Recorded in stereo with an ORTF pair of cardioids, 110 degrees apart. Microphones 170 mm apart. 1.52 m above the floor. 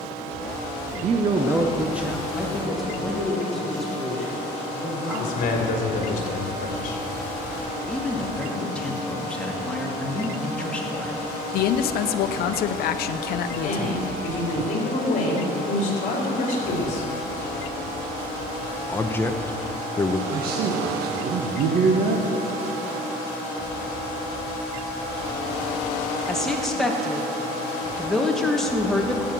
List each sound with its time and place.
1.0 s a man speaking: 45° right, 0.6 m; by 6.2 s 5° left, 7 m
5.2 s a man speaking: 55° left, 3 m
7.9 s a man speaking: 5° left, 2.5 m
11.5 s a man speaking: 65° left, 0.8 m
13.6 s a woman speaking: 45° left, 4.5 m
18.9 s a man speaking: 15° left, 1.0 m
20.3 s a man speaking: 65° right, 1.4 m
26.3 s a woman speaking: straight ahead, 1.8 m